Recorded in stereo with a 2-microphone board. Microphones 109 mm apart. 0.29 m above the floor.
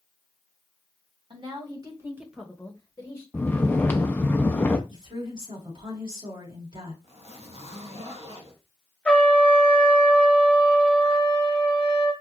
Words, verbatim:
And now he did think it probable that he should... He threw himself upon his sword and died.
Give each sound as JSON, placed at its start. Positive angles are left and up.
{"t": 1.3, "sound": "a woman speaking", "side_deg": -50, "distance_m": 1.5}
{"t": 3.3, "sound": "snoring", "side_deg": 15, "distance_m": 0.6}
{"t": 4.9, "sound": "a woman speaking", "side_deg": -55, "distance_m": 2.5}
{"t": 7.0, "sound": "a zipper", "side_deg": -70, "distance_m": 1.4}
{"t": 9.1, "sound": "a trumpet", "side_deg": 10, "distance_m": 1.0}